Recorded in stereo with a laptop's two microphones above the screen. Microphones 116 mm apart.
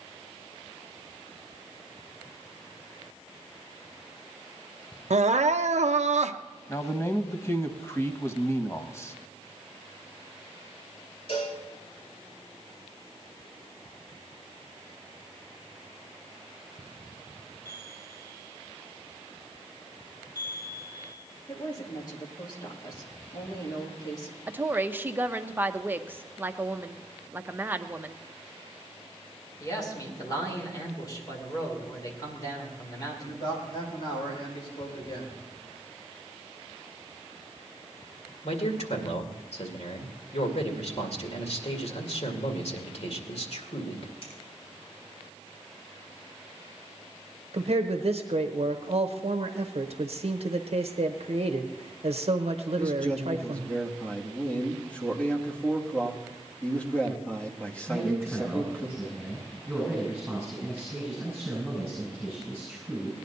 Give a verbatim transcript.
Now the name of the king of Crete was Minos. It wasn't much of a post office, only an old place. A Tory, she governed by the Whigs, like a woman, like a mad woman. He asked me to lie in ambush by the road where they come down from the mountain. In about half an hour, Andy spoke again. My dear Twemlow, says Mary, your written response to Anastasia's unceremonious invitation is truly. Compared with this great work, all former efforts would seem to the taste they have created as so much literary trifling. This judgment was verified when, shortly after four o'clock, he was gratified by citing several. Your response to Anastasia's unceremonious invitation is true.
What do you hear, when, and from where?
5.1 s crying: 80° right, 0.5 m
6.7 s a man speaking: 25° left (ahead or behind), 1.3 m
11.3 s a cowbell: 55° left (ahead or behind), 5.5 m
17.6 s a chime: 30° left (ahead or behind), 3 m
21.5 s a woman speaking: 35° left (ahead or behind), 2 m
24.5 s a woman speaking: 15° right (ahead or behind), 0.7 m
29.6 s a man speaking: 35° left (ahead or behind), 3 m
33.2 s a man speaking: 50° left (ahead or behind), 3.5 m
38.4 s a man speaking: 70° left (ahead or behind), 2 m
44.2 s scissors: 55° left (ahead or behind), 5 m
47.5 s a man speaking: 60° right (ahead or behind), 0.8 m
52.8 s a man speaking: 10° left (ahead or behind), 1.5 m
57.9 s a man speaking: 5° right (ahead or behind), 6 m